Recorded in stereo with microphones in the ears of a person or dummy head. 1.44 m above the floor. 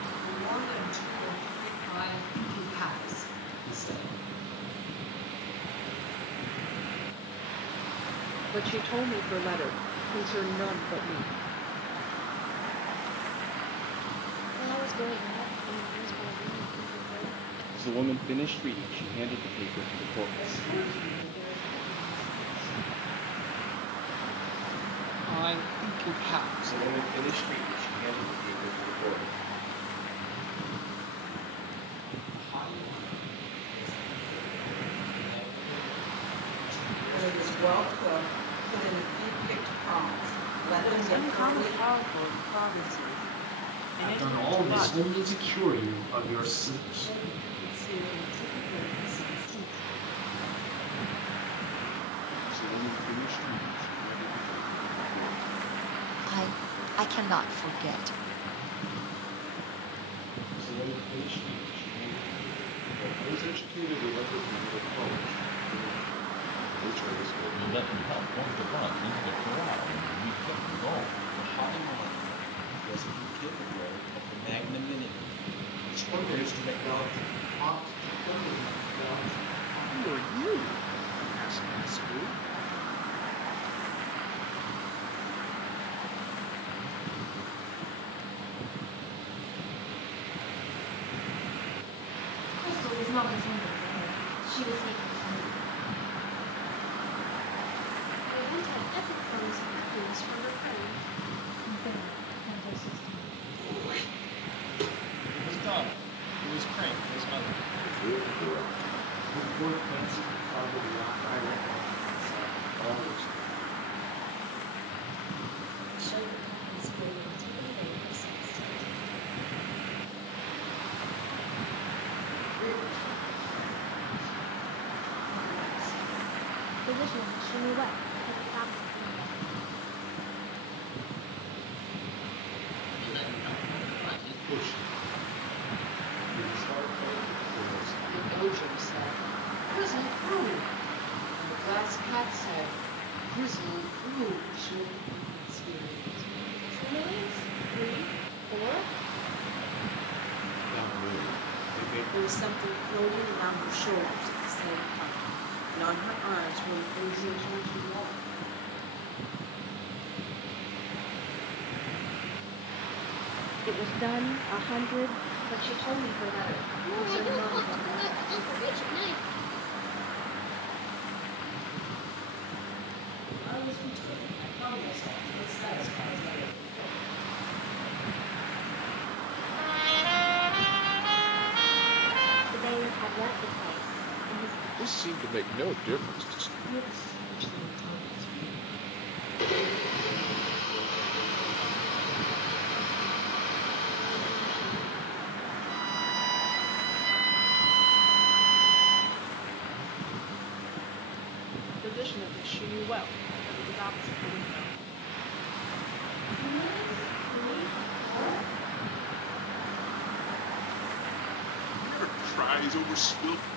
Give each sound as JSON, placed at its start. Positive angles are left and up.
{"t": 0.2, "sound": "a woman speaking", "side_deg": 85, "distance_m": 3.0}
{"t": 1.9, "sound": "a man speaking", "side_deg": 75, "distance_m": 3.0}
{"t": 8.5, "sound": "a woman speaking", "side_deg": 0, "distance_m": 0.7}
{"t": 14.6, "sound": "a woman speaking", "side_deg": 30, "distance_m": 1.9}
{"t": 17.7, "sound": "a man speaking", "side_deg": -10, "distance_m": 0.6}
{"t": 20.4, "sound": "a woman speaking", "side_deg": 50, "distance_m": 9.5}
{"t": 25.3, "sound": "a man speaking", "side_deg": -30, "distance_m": 1.1}
{"t": 26.6, "sound": "a man speaking", "side_deg": -60, "distance_m": 6.5}
{"t": 32.3, "sound": "a man speaking", "side_deg": 85, "distance_m": 10.0}
{"t": 37.1, "sound": "a woman speaking", "side_deg": -85, "distance_m": 6.5}
{"t": 40.8, "sound": "a woman speaking", "side_deg": 75, "distance_m": 1.0}
{"t": 44.0, "sound": "a man speaking", "side_deg": -30, "distance_m": 3.5}
{"t": 46.9, "sound": "a woman speaking", "side_deg": 40, "distance_m": 4.0}
{"t": 52.5, "sound": "a man speaking", "side_deg": 70, "distance_m": 0.6}
{"t": 56.3, "sound": "a woman speaking", "side_deg": -80, "distance_m": 0.6}
{"t": 60.5, "sound": "a man speaking", "side_deg": 30, "distance_m": 6.0}
{"t": 63.2, "sound": "a man speaking", "side_deg": -40, "distance_m": 6.0}
{"t": 67.5, "sound": "a man speaking", "side_deg": 30, "distance_m": 1.6}
{"t": 71.4, "sound": "a man speaking", "side_deg": 45, "distance_m": 2.5}
{"t": 76.1, "sound": "a man speaking", "side_deg": -40, "distance_m": 5.0}
{"t": 78.2, "sound": "a man speaking", "side_deg": 65, "distance_m": 9.0}
{"t": 79.9, "sound": "a man speaking", "side_deg": 0, "distance_m": 0.5}
{"t": 92.6, "sound": "a woman speaking", "side_deg": 20, "distance_m": 5.5}
{"t": 98.2, "sound": "a woman speaking", "side_deg": 55, "distance_m": 1.5}
{"t": 101.7, "sound": "a woman speaking", "side_deg": 45, "distance_m": 0.8}
{"t": 103.6, "sound": "throat clearing", "side_deg": -40, "distance_m": 2.0}
{"t": 105.3, "sound": "a man speaking", "side_deg": -25, "distance_m": 2.5}
{"t": 107.8, "sound": "a man speaking", "side_deg": 35, "distance_m": 3.5}
{"t": 109.3, "sound": "a man speaking", "side_deg": -30, "distance_m": 7.0}
{"t": 115.9, "sound": "a woman speaking", "side_deg": -85, "distance_m": 7.0}
{"t": 122.6, "sound": "a man speaking", "side_deg": 65, "distance_m": 7.0}
{"t": 126.8, "sound": "a woman speaking", "side_deg": -65, "distance_m": 0.7}
{"t": 133.0, "sound": "a man speaking", "side_deg": 75, "distance_m": 7.5}
{"t": 134.5, "sound": "a man speaking", "side_deg": -60, "distance_m": 7.5}
{"t": 138.1, "sound": "a woman speaking", "side_deg": -65, "distance_m": 2.0}
{"t": 144.5, "sound": "a woman speaking", "side_deg": -65, "distance_m": 4.5}
{"t": 146.7, "sound": "a woman speaking", "side_deg": -45, "distance_m": 1.5}
{"t": 150.6, "sound": "a man speaking", "side_deg": 45, "distance_m": 1.1}
{"t": 152.1, "sound": "a woman speaking", "side_deg": -75, "distance_m": 1.2}
{"t": 156.9, "sound": "a woman speaking", "side_deg": 30, "distance_m": 7.5}
{"t": 163.7, "sound": "a woman speaking", "side_deg": -10, "distance_m": 0.6}
{"t": 165.5, "sound": "a woman speaking", "side_deg": 10, "distance_m": 5.5}
{"t": 166.8, "sound": "a woman speaking", "side_deg": 30, "distance_m": 1.1}
{"t": 173.3, "sound": "a man speaking", "side_deg": 85, "distance_m": 7.5}
{"t": 179.6, "sound": "a trumpet", "side_deg": -25, "distance_m": 3.5}
{"t": 182.5, "sound": "a woman speaking", "side_deg": -20, "distance_m": 1.6}
{"t": 184.6, "sound": "a man speaking", "side_deg": -5, "distance_m": 0.6}
{"t": 186.6, "sound": "a woman speaking", "side_deg": 50, "distance_m": 2.5}
{"t": 189.4, "sound": "a blender", "side_deg": 40, "distance_m": 3.0}
{"t": 195.7, "sound": "a violin", "side_deg": -60, "distance_m": 1.9}
{"t": 201.8, "sound": "a woman speaking", "side_deg": -5, "distance_m": 1.1}
{"t": 206.3, "sound": "a woman speaking", "side_deg": 75, "distance_m": 10.0}
{"t": 211.8, "sound": "a man speaking", "side_deg": 75, "distance_m": 1.0}